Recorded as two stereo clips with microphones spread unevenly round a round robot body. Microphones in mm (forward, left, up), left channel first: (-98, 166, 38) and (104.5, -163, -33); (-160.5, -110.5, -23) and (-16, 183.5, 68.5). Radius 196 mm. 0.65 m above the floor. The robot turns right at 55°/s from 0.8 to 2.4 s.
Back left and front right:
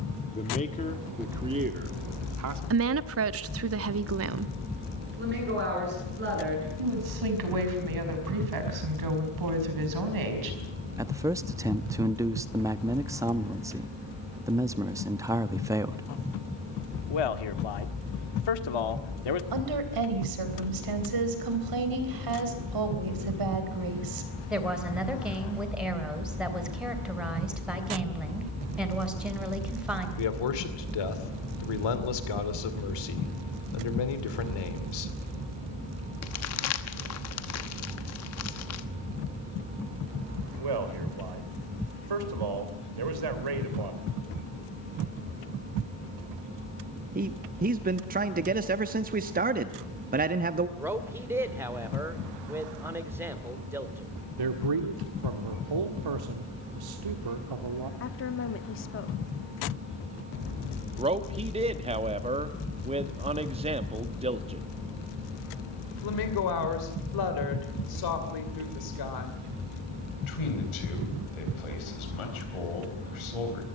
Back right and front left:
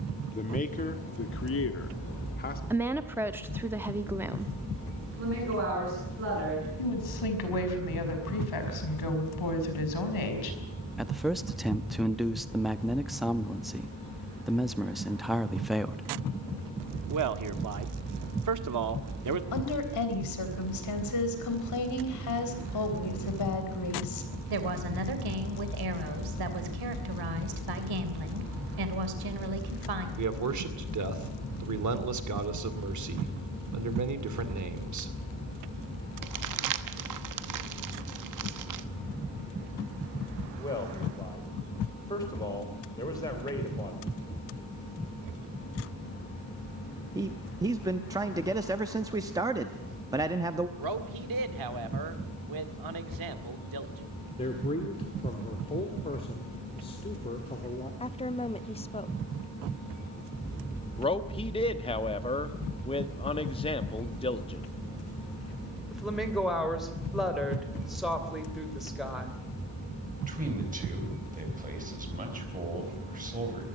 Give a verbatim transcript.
The maker, the creator. A man approached through the heavy gloom. The legal hours fluttered. He would slink away from the other prefects and go with boys of his own age. At the first attempt to induce the magnetic somnolency, the mesmerist entirely failed. Well, he replied, first of all, there was... Under any circumstances, complaining has always a bad grace. There was another game with arrows that was characterized by gambling and was generally confined. We have worshipped Death, the relentless goddess of mercy, under many different names. Well, he replied, first of all, there was that raid upon. He, he's been trying to get us ever since we started, but I didn't have the... Rope he did, however, with unexampled diligence. There breathed from her whole person a stupor of a life. After a moment he spoke. Rope he did, however, with unexampled diligence. The flamingo hours fluttered softly through the sky. Between the two, they placed as much gold or silver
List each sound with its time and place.
0.3 s a man speaking: 160° right, 1.4 m; by 2.6 s 75° right, 1.4 m
2.7 s a woman speaking: 30° right, 0.7 m
5.1 s a woman speaking: 5° left, 10 m
6.8 s a woman speaking: 95° right, 4.5 m
11.0 s a man speaking: 75° right, 0.5 m
17.1 s a man speaking: 95° left, 1.7 m
19.5 s a woman speaking: 85° right, 3.5 m
24.5 s a woman speaking: 25° left, 3 m
30.2 s a man speaking: 100° left, 2.5 m
36.2 s crumpling: 75° left, 1.3 m
40.6 s a man speaking: 40° right, 2.5 m
47.1 s a man speaking: 30° right, 0.6 m
50.8 s a man speaking: 20° left, 1.7 m
54.4 s a man speaking: 50° right, 1.3 m
58.0 s a woman speaking: 175° right, 0.9 m
61.0 s a man speaking: 100° right, 0.9 m
65.9 s a woman speaking: 160° left, 3 m
70.3 s a man speaking: 130° left, 4 m